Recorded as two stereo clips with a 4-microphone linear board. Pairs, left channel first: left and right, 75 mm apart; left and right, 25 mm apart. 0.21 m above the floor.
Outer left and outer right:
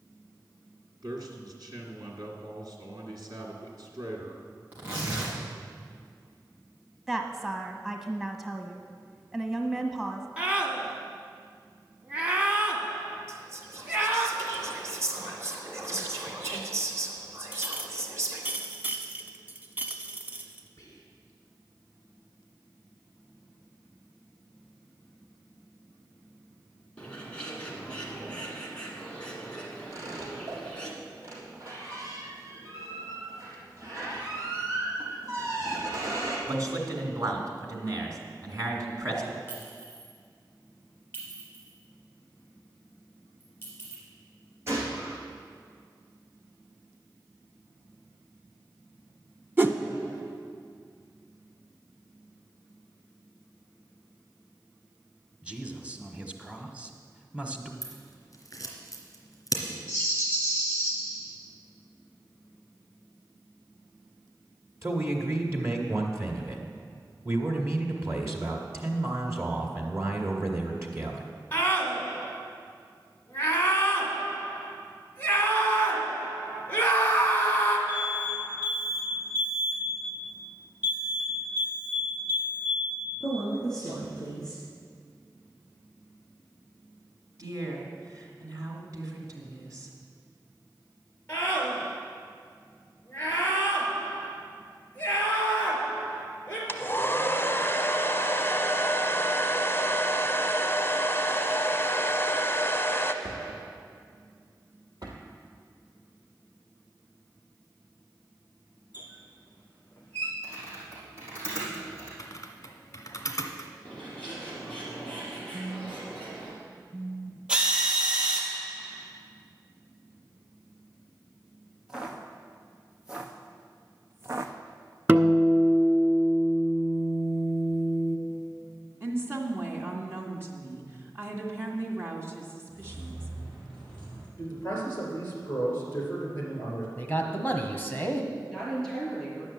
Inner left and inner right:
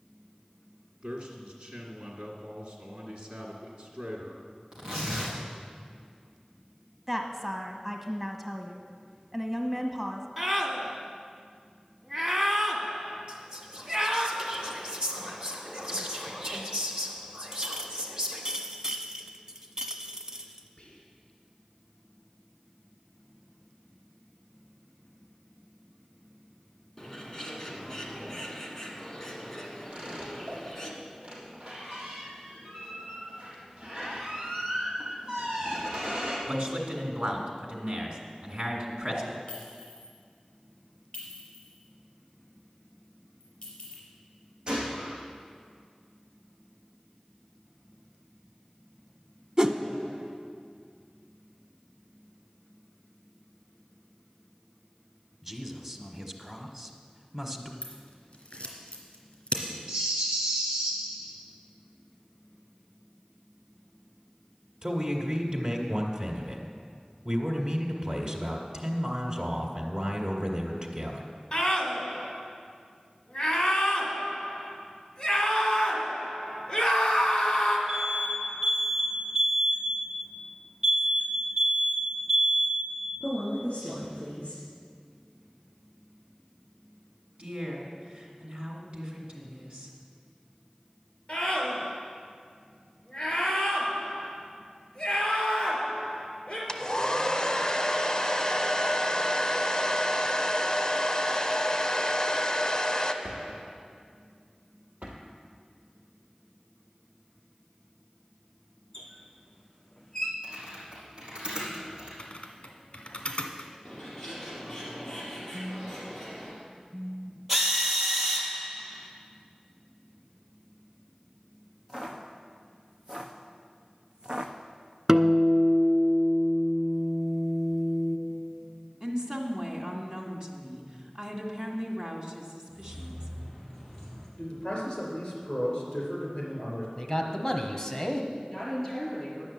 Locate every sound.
1.0 s a man speaking: 55° right (ahead or behind), 1.8 m
4.7 s tearing paper: 20° right (ahead or behind), 4.5 m
7.1 s a woman speaking: 5° right (ahead or behind), 1.2 m
10.4 s a scream: 15° right (ahead or behind), 1.9 m
13.3 s whispering: 40° right (ahead or behind), 2 m
17.5 s a clink: 25° right (ahead or behind), 0.9 m
20.8 s whispering: 35° left (ahead or behind), 1.7 m
27.0 s a bird: 15° left (ahead or behind), 1.7 m
29.9 s a squeak: 40° right (ahead or behind), 3.5 m
36.5 s a man speaking: 50° right (ahead or behind), 2 m
39.5 s a clink: 30° left (ahead or behind), 4 m
44.7 s a gunshot: 35° right (ahead or behind), 3.5 m
49.6 s a whoosh: 30° right (ahead or behind), 0.7 m
55.4 s a man speaking: 15° right (ahead or behind), 1.0 m
57.8 s scissors: 50° left (ahead or behind), 2.5 m
59.9 s a rattle: 35° right (ahead or behind), 3 m
64.8 s a man speaking: 40° right (ahead or behind), 1.5 m
71.5 s a scream: 25° left (ahead or behind), 2.5 m
77.9 s an alarm: 25° right (ahead or behind), 5 m
83.2 s a woman speaking: 50° left (ahead or behind), 5 m
87.4 s a woman speaking: 50° right (ahead or behind), 2.5 m
91.3 s a scream: 25° left (ahead or behind), 4.5 m
96.7 s a hair dryer: 30° left (ahead or behind), 0.7 m
103.2 s a drawer: 65° right (ahead or behind), 2 m
108.9 s a squeak: 15° left (ahead or behind), 1.7 m
110.4 s typing on a keyboard: 35° right (ahead or behind), 5 m
112.2 s typing on a keyboard: 45° left (ahead or behind), 1.1 m
113.8 s a bird: 15° left (ahead or behind), 4 m
115.5 s a phone buzzing: 35° right (ahead or behind), 1.3 m
117.5 s a drill: 15° right (ahead or behind), 2 m
121.9 s footsteps: 10° right (ahead or behind), 2 m; by 124.5 s 40° right (ahead or behind), 0.9 m
125.1 s a guitar: 25° right (ahead or behind), 1.2 m
129.0 s a woman speaking: 35° right (ahead or behind), 1.7 m
132.7 s keys jangling: 15° left (ahead or behind), 4 m
134.4 s a man speaking: 30° left (ahead or behind), 3.5 m
137.0 s a man speaking: 25° left (ahead or behind), 1.2 m
138.5 s a woman speaking: 5° left (ahead or behind), 4 m